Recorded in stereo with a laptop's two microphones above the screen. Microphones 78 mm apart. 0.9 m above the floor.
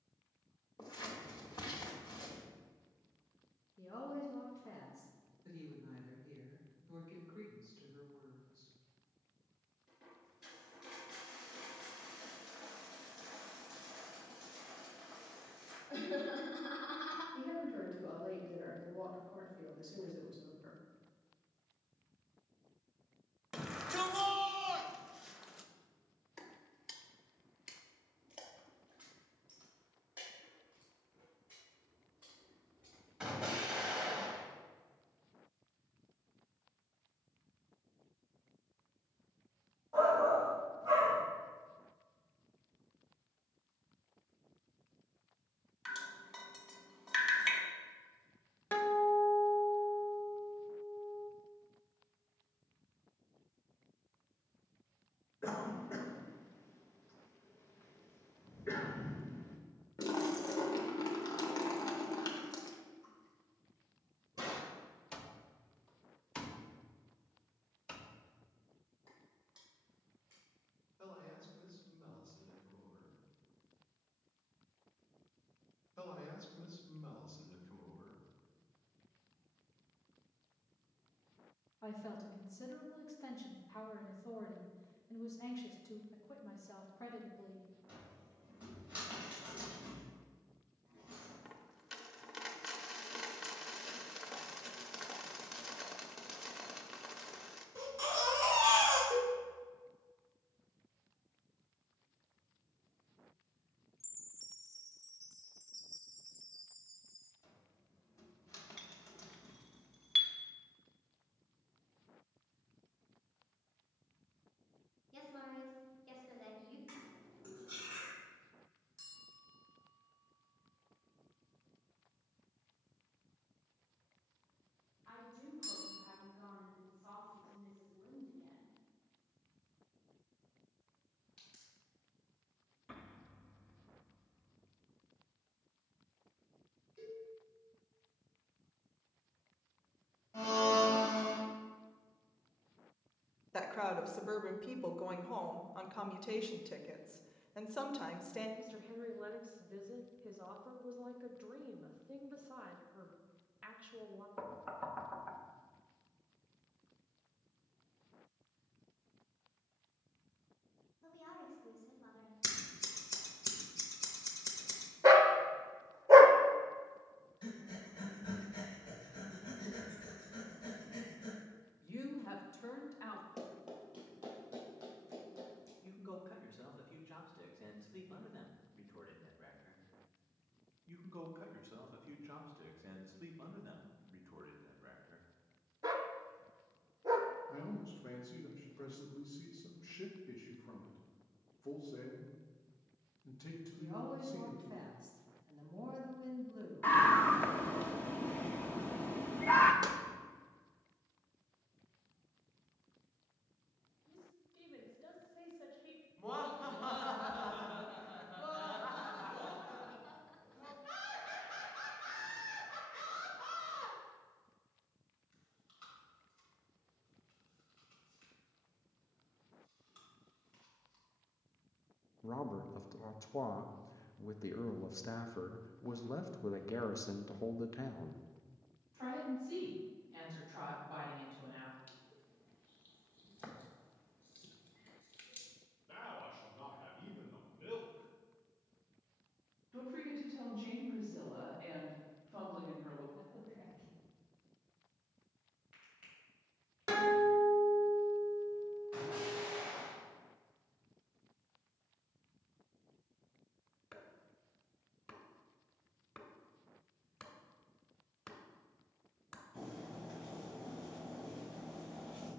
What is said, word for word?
He always walked fast. But he would neither hear nor give credence to her words. He had returned to a late dinner and walked to Hartfield as soon as it was over. Come on! Elias with some Mellicent if come over. Elias with some Mellicent if come over. I felt a considerable extension of power and authority, and was anxious to acquit myself creditably. Yes, Morris. Qu'est-ce qu'on a eu? I do hope you haven't gone and been saucy to Missus Lynde again. That crowd of suburban people going home on commutation tickets, and sometimes stand- Mister Henry Lennox's visit, his offer, was like a dream, a thing beside her actual life. Well, we are exclusive, Mother and You have turned out. You can go cut yourself a few chopsticks and sleep under them, retorted Ned Rector. You can go cut yourself a few chopsticks and sleep under them, retorted Ned Rector. I almost fancied I should presently see some ship issue from it, full sail, and take to the he old always sea walked again. Fast, and the more the wind blew. Miss Stevens does say such hate. Robert of Artois, with the Earl of Stafford, was left with a garrison to hold the town. "Try it and see," answered Trot, biting into an apple. Now I shall not have even the milk. Don't forget to tell Jane Priscilla, and, fumbling in her lapel bag.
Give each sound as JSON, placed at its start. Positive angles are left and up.
{"t": 0.8, "sound": "scissors", "side_deg": 70, "distance_m": 1.4}
{"t": 3.8, "sound": "a woman speaking", "side_deg": 45, "distance_m": 1.2}
{"t": 5.4, "sound": "a woman speaking", "side_deg": -40, "distance_m": 1.7}
{"t": 9.9, "sound": "a dropped coin", "side_deg": -5, "distance_m": 3.0}
{"t": 15.9, "sound": "laughter", "side_deg": 30, "distance_m": 1.5}
{"t": 17.3, "sound": "a woman speaking", "side_deg": -5, "distance_m": 2.5}
{"t": 23.5, "sound": "a shout", "side_deg": -5, "distance_m": 0.9}
{"t": 26.4, "sound": "footsteps", "side_deg": 5, "distance_m": 1.0}
{"t": 33.2, "sound": "an explosion", "side_deg": -10, "distance_m": 0.9}
{"t": 39.9, "sound": "a shout", "side_deg": -45, "distance_m": 1.9}
{"t": 45.9, "sound": "dripping", "side_deg": 0, "distance_m": 1.1}
{"t": 48.7, "sound": "a guitar", "side_deg": 25, "distance_m": 0.6}
{"t": 55.4, "sound": "a cough", "side_deg": 30, "distance_m": 0.9}
{"t": 60.0, "sound": "a splash", "side_deg": 55, "distance_m": 0.8}
{"t": 63.0, "sound": "crushing", "side_deg": -55, "distance_m": 2.5}
{"t": 65.1, "sound": "an alarm clock", "side_deg": 10, "distance_m": 0.8}
{"t": 69.1, "sound": "footsteps", "side_deg": 20, "distance_m": 1.1}
{"t": 71.0, "sound": "a man speaking", "side_deg": 15, "distance_m": 2.5}
{"t": 76.0, "sound": "a man speaking", "side_deg": 35, "distance_m": 1.6}
{"t": 81.8, "sound": "a woman speaking", "side_deg": 45, "distance_m": 1.0}
{"t": 87.9, "sound": "a cupboard door", "side_deg": -20, "distance_m": 2.0}
{"t": 91.5, "sound": "a dropped coin", "side_deg": -5, "distance_m": 0.7}
{"t": 97.8, "sound": "a baby crying", "side_deg": -35, "distance_m": 1.5}
{"t": 99.1, "sound": "a cowbell", "side_deg": -30, "distance_m": 2.5}
{"t": 104.0, "sound": "a chime", "side_deg": -45, "distance_m": 0.5}
{"t": 107.4, "sound": "a cupboard door", "side_deg": 40, "distance_m": 1.5}
{"t": 108.8, "sound": "a clink", "side_deg": 0, "distance_m": 1.1}
{"t": 115.1, "sound": "a woman speaking", "side_deg": 0, "distance_m": 2.0}
{"t": 116.9, "sound": "cutlery clinking", "side_deg": -25, "distance_m": 1.9}
{"t": 119.0, "sound": "a bell", "side_deg": -45, "distance_m": 1.8}
{"t": 125.0, "sound": "a woman speaking", "side_deg": -10, "distance_m": 2.0}
{"t": 131.4, "sound": "a pop", "side_deg": 15, "distance_m": 2.5}
{"t": 132.9, "sound": "an explosion", "side_deg": 5, "distance_m": 0.7}
{"t": 137.0, "sound": "a cowbell", "side_deg": -15, "distance_m": 2.5}
{"t": 140.3, "sound": "a blender", "side_deg": 40, "distance_m": 1.5}
{"t": 143.5, "sound": "a woman speaking", "side_deg": 10, "distance_m": 0.9}
{"t": 148.6, "sound": "a woman speaking", "side_deg": -15, "distance_m": 0.7}
{"t": 154.4, "sound": "knocking", "side_deg": -15, "distance_m": 0.6}
{"t": 161.0, "sound": "a woman speaking", "side_deg": 45, "distance_m": 1.4}
{"t": 162.4, "sound": "scissors", "side_deg": 45, "distance_m": 0.8}
{"t": 165.0, "sound": "a dog barking", "side_deg": -45, "distance_m": 0.7}
{"t": 167.4, "sound": "breathing", "side_deg": 85, "distance_m": 1.9}
{"t": 171.8, "sound": "a woman speaking", "side_deg": 40, "distance_m": 1.1}
{"t": 173.4, "sound": "running footsteps", "side_deg": 5, "distance_m": 1.3}
{"t": 175.8, "sound": "a man speaking", "side_deg": 25, "distance_m": 1.3}
{"t": 180.9, "sound": "a man speaking", "side_deg": -35, "distance_m": 0.8}
{"t": 185.8, "sound": "a dog barking", "side_deg": -55, "distance_m": 0.6}
{"t": 187.5, "sound": "a man speaking", "side_deg": 50, "distance_m": 0.7}
{"t": 193.8, "sound": "a woman speaking", "side_deg": -60, "distance_m": 1.2}
{"t": 196.8, "sound": "a scream", "side_deg": 25, "distance_m": 0.7}
{"t": 199.8, "sound": "a door slam", "side_deg": -55, "distance_m": 0.6}
{"t": 204.1, "sound": "a woman speaking", "side_deg": 75, "distance_m": 1.9}
{"t": 206.2, "sound": "laughter", "side_deg": 20, "distance_m": 1.5}
{"t": 210.8, "sound": "laughter", "side_deg": 15, "distance_m": 1.6}
{"t": 215.3, "sound": "chewing", "side_deg": 15, "distance_m": 1.4}
{"t": 222.2, "sound": "a man speaking", "side_deg": 45, "distance_m": 0.5}
{"t": 228.9, "sound": "a woman speaking", "side_deg": -40, "distance_m": 2.5}
{"t": 231.9, "sound": "crushing", "side_deg": 25, "distance_m": 1.2}
{"t": 235.9, "sound": "a man speaking", "side_deg": 10, "distance_m": 1.8}
{"t": 239.7, "sound": "a woman speaking", "side_deg": -20, "distance_m": 2.0}
{"t": 243.1, "sound": "a crack", "side_deg": -15, "distance_m": 2.5}
{"t": 246.9, "sound": "a guitar", "side_deg": -45, "distance_m": 1.5}
{"t": 248.9, "sound": "an explosion", "side_deg": -20, "distance_m": 2.5}
{"t": 253.9, "sound": "chopping", "side_deg": 10, "distance_m": 1.4}
{"t": 259.5, "sound": "boiling", "side_deg": -10, "distance_m": 3.0}